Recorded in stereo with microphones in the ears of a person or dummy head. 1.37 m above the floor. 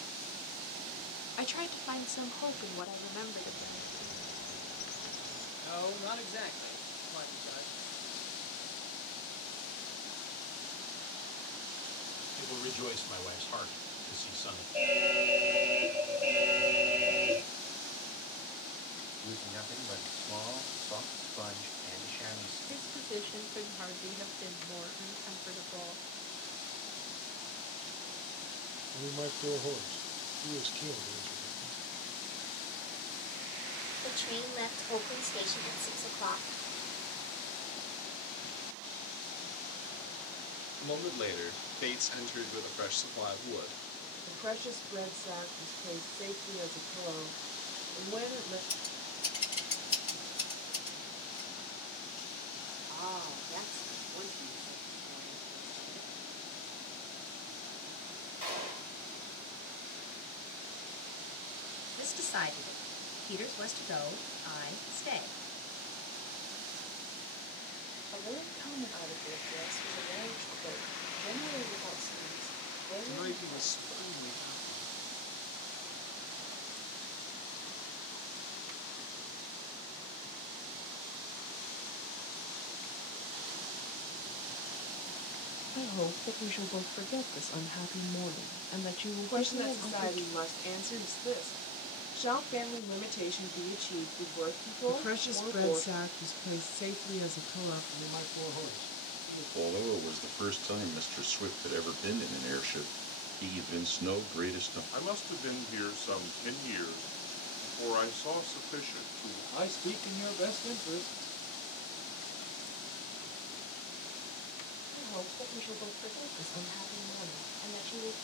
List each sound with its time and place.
1.4 s a woman speaking: 80° left, 0.6 m
3.4 s a bird: 50° left (ahead or behind), 0.6 m
5.6 s a man speaking: 50° left (ahead or behind), 0.7 m
12.4 s a man speaking: 25° left (ahead or behind), 1.3 m
14.7 s an alarm: 10° right (ahead or behind), 0.6 m
19.2 s a man speaking: 5° left (ahead or behind), 1.1 m
22.7 s a woman speaking: 10° right (ahead or behind), 0.6 m
28.9 s a man speaking: 30° right (ahead or behind), 0.6 m
34.0 s a woman speaking: 20° left (ahead or behind), 1.3 m
40.8 s a man speaking: 70° left (ahead or behind), 0.8 m
44.3 s a woman speaking: 15° right (ahead or behind), 1.0 m
48.7 s scissors: 25° left (ahead or behind), 0.7 m
52.9 s a woman speaking: 35° right (ahead or behind), 0.9 m
58.4 s a gunshot: 20° right (ahead or behind), 1.4 m
62.0 s a woman speaking: 75° left (ahead or behind), 1.1 m
68.1 s a woman speaking: 10° left (ahead or behind), 1.1 m
73.0 s a man speaking: 85° left, 0.7 m
85.8 s a woman speaking: 35° left (ahead or behind), 0.6 m
89.2 s a woman speaking: 30° left (ahead or behind), 0.9 m
94.9 s a woman speaking: 70° left (ahead or behind), 1.2 m
97.9 s a man speaking: 65° left (ahead or behind), 0.8 m
99.5 s a man speaking: 55° right (ahead or behind), 0.7 m
104.9 s a man speaking: 40° left (ahead or behind), 0.7 m
109.5 s a man speaking: 30° left (ahead or behind), 0.9 m
114.9 s a woman speaking: 30° left (ahead or behind), 1.3 m